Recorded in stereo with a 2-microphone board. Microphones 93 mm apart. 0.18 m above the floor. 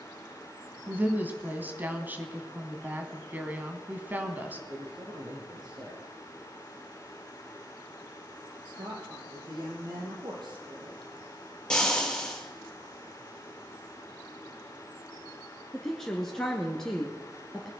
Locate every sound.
0.9 s a woman speaking: 20° right (ahead or behind), 1.6 m
4.7 s a man speaking: 50° right (ahead or behind), 3 m
8.7 s a woman speaking: 60° right (ahead or behind), 5 m
11.7 s frying: 10° left (ahead or behind), 4.5 m
15.7 s a woman speaking: 5° left (ahead or behind), 1.9 m